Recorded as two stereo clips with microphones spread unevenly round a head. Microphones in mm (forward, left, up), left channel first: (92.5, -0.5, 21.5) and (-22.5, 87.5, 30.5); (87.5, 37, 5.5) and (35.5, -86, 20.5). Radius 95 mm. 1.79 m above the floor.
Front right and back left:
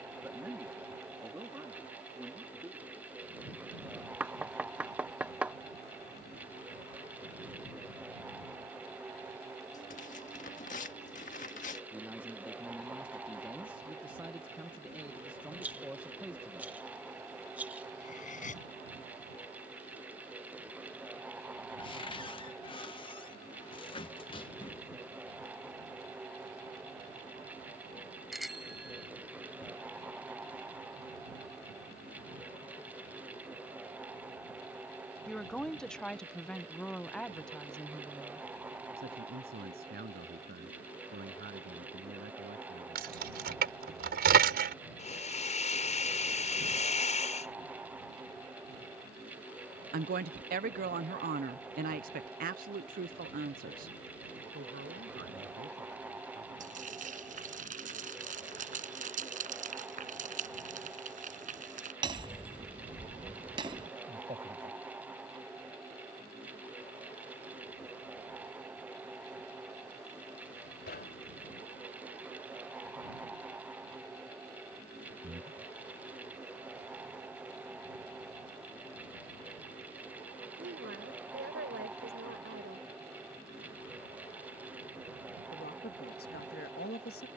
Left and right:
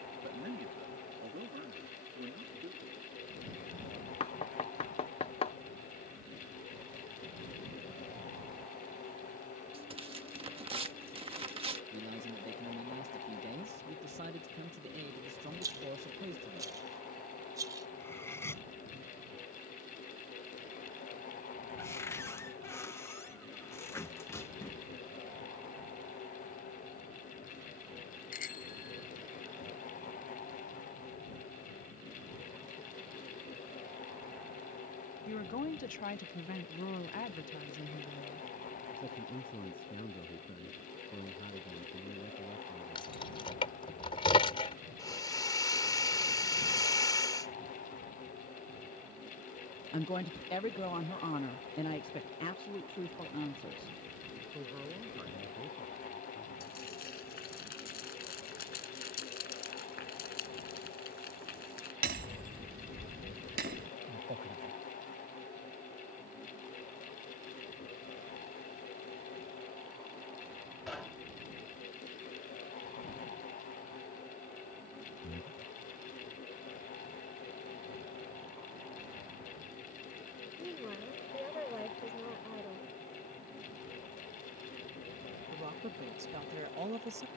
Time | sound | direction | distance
0.2 | a man speaking | 140° right | ?
4.2 | knocking | 75° left | ?
9.7 | tearing paper | 85° right | ?
11.9 | a man speaking | 140° right | ?
15.6 | a rattle | 150° right | ?
18.0 | cutlery clinking | 5° right | ?
21.8 | a cupboard door | straight ahead | ?
28.3 | a bicycle bell | 55° left | ?
35.3 | a woman speaking | 50° left | ?
39.0 | a man speaking | 135° left | ?
43.0 | keys jangling | 135° left | ?
45.0 | a hiss | 5° left | ?
49.9 | a woman speaking | 135° left | ?
54.5 | a man speaking | 165° left | ?
56.6 | frying | 115° left | ?
62.0 | hammering | 150° right | ?
64.1 | a man speaking | 155° right | ?
70.9 | knocking | 25° right | ?
75.2 | breathing | 100° left | ?
80.6 | a woman speaking | 160° left | ?
85.5 | a woman speaking | 80° right | ?